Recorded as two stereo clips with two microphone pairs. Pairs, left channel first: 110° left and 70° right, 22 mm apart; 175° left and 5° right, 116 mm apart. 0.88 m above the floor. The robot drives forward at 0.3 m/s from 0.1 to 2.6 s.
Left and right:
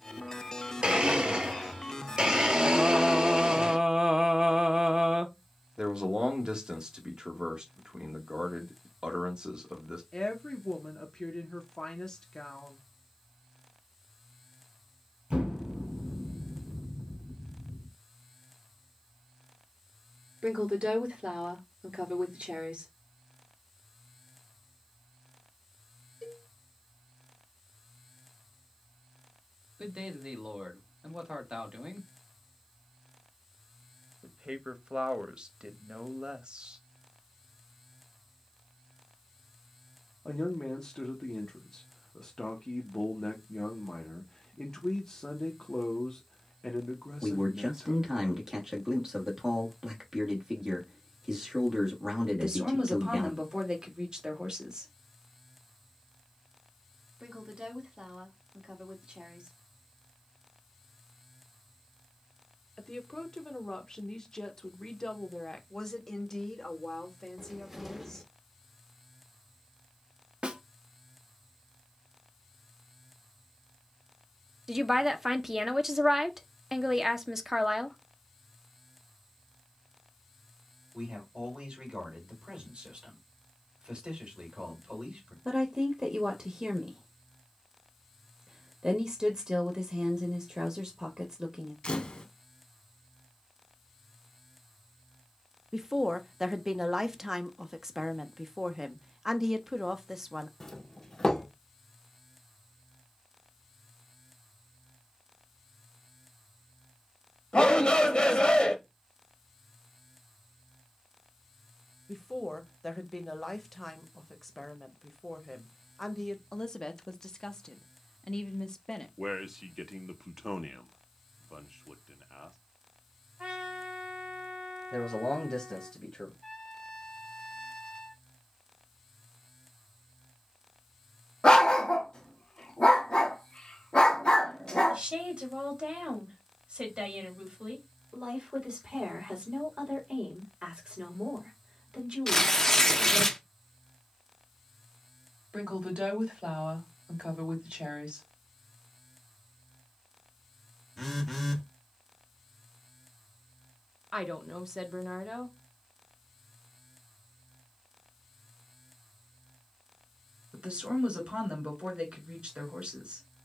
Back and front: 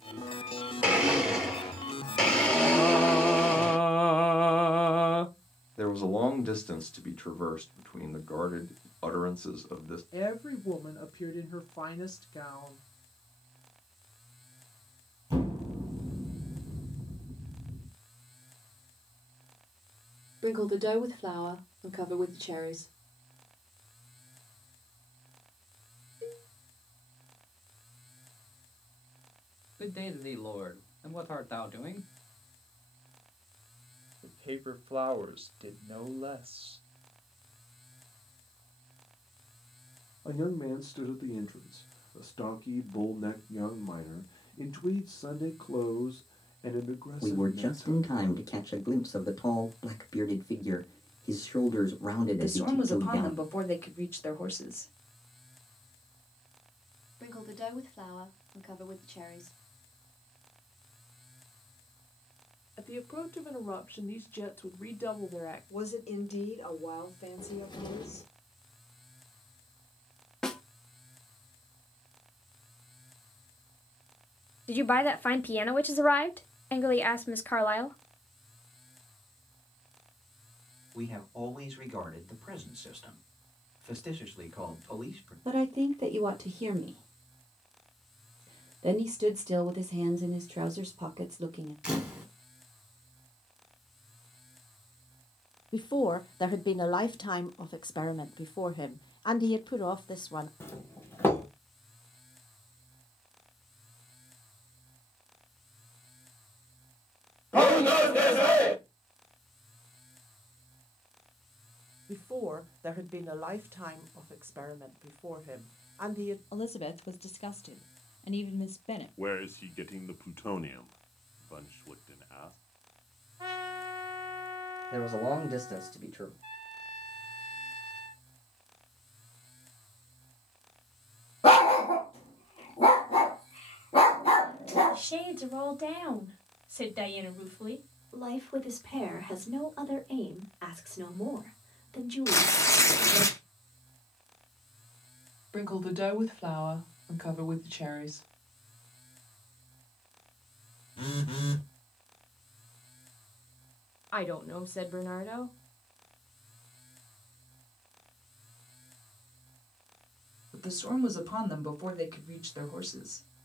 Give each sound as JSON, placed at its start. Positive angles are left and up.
{"t": 0.8, "sound": "a blender", "azimuth_deg": -85, "distance_m": 1.2}
{"t": 2.8, "sound": "singing", "azimuth_deg": -110, "distance_m": 0.6}
{"t": 5.8, "sound": "a man speaking", "azimuth_deg": -105, "distance_m": 1.1}
{"t": 10.1, "sound": "a woman speaking", "azimuth_deg": 145, "distance_m": 0.7}
{"t": 15.3, "sound": "an explosion", "azimuth_deg": -70, "distance_m": 2.5}
{"t": 20.4, "sound": "a woman speaking", "azimuth_deg": -60, "distance_m": 2.0}
{"t": 26.2, "sound": "a cowbell", "azimuth_deg": 45, "distance_m": 0.7}
{"t": 29.8, "sound": "a man speaking", "azimuth_deg": -115, "distance_m": 1.0}
{"t": 34.2, "sound": "a woman speaking", "azimuth_deg": -40, "distance_m": 0.7}
{"t": 40.2, "sound": "a man speaking", "azimuth_deg": 150, "distance_m": 0.7}
{"t": 47.2, "sound": "a man speaking", "azimuth_deg": -130, "distance_m": 1.1}
{"t": 52.3, "sound": "a woman speaking", "azimuth_deg": -115, "distance_m": 1.5}
{"t": 57.2, "sound": "a woman speaking", "azimuth_deg": -100, "distance_m": 1.5}
{"t": 62.8, "sound": "a woman speaking", "azimuth_deg": 120, "distance_m": 0.8}
{"t": 65.7, "sound": "a woman speaking", "azimuth_deg": 175, "distance_m": 1.2}
{"t": 67.4, "sound": "a cupboard door", "azimuth_deg": -150, "distance_m": 0.7}
{"t": 70.4, "sound": "a snare drum", "azimuth_deg": -105, "distance_m": 0.5}
{"t": 74.7, "sound": "a woman speaking", "azimuth_deg": -130, "distance_m": 0.5}
{"t": 80.9, "sound": "a man speaking", "azimuth_deg": -90, "distance_m": 2.5}
{"t": 85.5, "sound": "a woman speaking", "azimuth_deg": -50, "distance_m": 0.7}
{"t": 91.8, "sound": "a camera shutter", "azimuth_deg": 80, "distance_m": 0.9}
{"t": 95.7, "sound": "a woman speaking", "azimuth_deg": -145, "distance_m": 0.6}
{"t": 100.6, "sound": "a doorbell", "azimuth_deg": 135, "distance_m": 0.8}
{"t": 107.5, "sound": "a shout", "azimuth_deg": 100, "distance_m": 1.2}
{"t": 112.1, "sound": "a woman speaking", "azimuth_deg": 35, "distance_m": 0.7}
{"t": 116.5, "sound": "a woman speaking", "azimuth_deg": 160, "distance_m": 0.7}
{"t": 119.2, "sound": "a man speaking", "azimuth_deg": -135, "distance_m": 0.6}
{"t": 123.4, "sound": "a trumpet", "azimuth_deg": -65, "distance_m": 1.6}
{"t": 124.9, "sound": "a man speaking", "azimuth_deg": 80, "distance_m": 1.0}
{"t": 126.4, "sound": "a trumpet", "azimuth_deg": 170, "distance_m": 1.4}
{"t": 131.4, "sound": "a dog barking", "azimuth_deg": 145, "distance_m": 1.1}
{"t": 134.9, "sound": "a woman speaking", "azimuth_deg": -80, "distance_m": 2.5}
{"t": 138.1, "sound": "a woman speaking", "azimuth_deg": -95, "distance_m": 2.5}
{"t": 142.3, "sound": "tearing paper", "azimuth_deg": 145, "distance_m": 0.6}
{"t": 145.5, "sound": "a woman speaking", "azimuth_deg": -85, "distance_m": 2.5}
{"t": 151.0, "sound": "a phone buzzing", "azimuth_deg": -165, "distance_m": 1.1}
{"t": 154.1, "sound": "a woman speaking", "azimuth_deg": -120, "distance_m": 0.8}
{"t": 160.5, "sound": "a woman speaking", "azimuth_deg": -65, "distance_m": 2.5}